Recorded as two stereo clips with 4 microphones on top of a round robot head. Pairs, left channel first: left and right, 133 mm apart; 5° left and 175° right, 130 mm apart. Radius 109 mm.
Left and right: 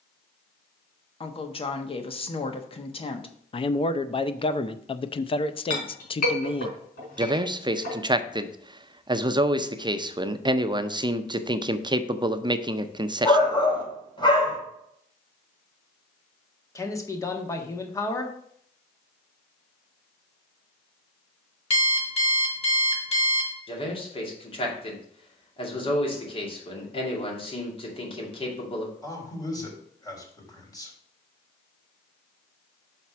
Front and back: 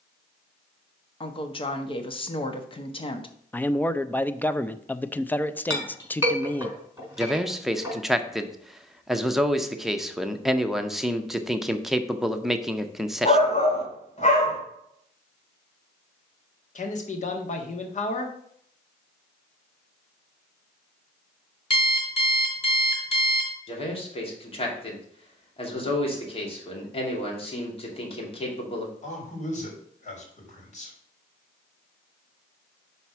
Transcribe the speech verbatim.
Uncle John gave a snort of contempt. I am ordered by the government of the Confederate States to demand. Javert's face contracted, as was always the case when anyone seemed to think him capable of making a concession. Can this be done by human power? Javert's face contracted, as was always the case when anyone seemed to think him capable of... Ah, who is it? Asked the prince.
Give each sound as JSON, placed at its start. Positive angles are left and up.
{"t": 1.2, "sound": "a woman speaking", "azimuth_deg": 50, "distance_m": 1.2}
{"t": 3.5, "sound": "a man speaking", "azimuth_deg": 75, "distance_m": 0.6}
{"t": 5.7, "sound": "a clink", "azimuth_deg": 115, "distance_m": 4.5}
{"t": 7.2, "sound": "a man speaking", "azimuth_deg": -90, "distance_m": 0.6}
{"t": 13.2, "sound": "a shout", "azimuth_deg": 35, "distance_m": 3.0}
{"t": 16.8, "sound": "a man speaking", "azimuth_deg": 25, "distance_m": 1.5}
{"t": 21.7, "sound": "an alarm clock", "azimuth_deg": 55, "distance_m": 3.5}
{"t": 23.7, "sound": "a man speaking", "azimuth_deg": 45, "distance_m": 2.5}
{"t": 29.0, "sound": "a man speaking", "azimuth_deg": 30, "distance_m": 3.0}